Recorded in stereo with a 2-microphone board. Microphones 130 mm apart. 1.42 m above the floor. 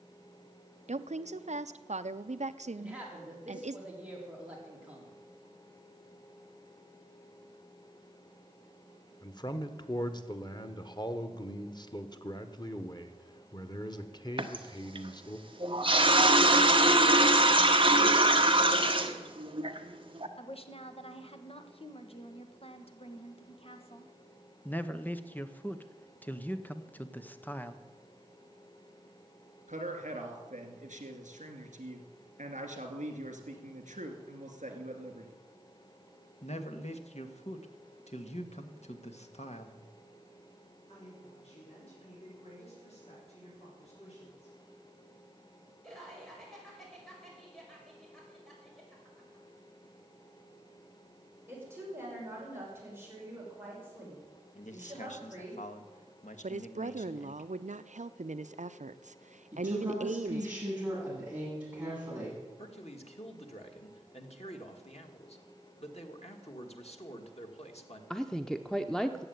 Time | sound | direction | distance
0.9 | a woman speaking | 60° right (ahead or behind) | 0.6 m
2.8 | a man speaking | 10° right (ahead or behind) | 4.5 m
9.2 | a man speaking | 35° left (ahead or behind) | 1.1 m
14.4 | a running tap | 40° right (ahead or behind) | 1.1 m
20.4 | a woman speaking | 50° left (ahead or behind) | 1.4 m
24.6 | a man speaking | 15° left (ahead or behind) | 0.8 m
29.7 | a man speaking | 70° right (ahead or behind) | 2.5 m
36.4 | a man speaking | 60° left (ahead or behind) | 1.4 m
40.9 | a woman speaking | 55° left (ahead or behind) | 5 m
45.8 | laughter | 5° left (ahead or behind) | 5.5 m
51.5 | a woman speaking | 20° right (ahead or behind) | 5.5 m
54.5 | a man speaking | 70° left (ahead or behind) | 1.2 m
56.4 | a woman speaking | 70° right (ahead or behind) | 0.5 m
59.5 | a woman speaking | 10° right (ahead or behind) | 9 m
62.6 | a man speaking | 55° left (ahead or behind) | 1.7 m
68.1 | a woman speaking | 5° left (ahead or behind) | 0.6 m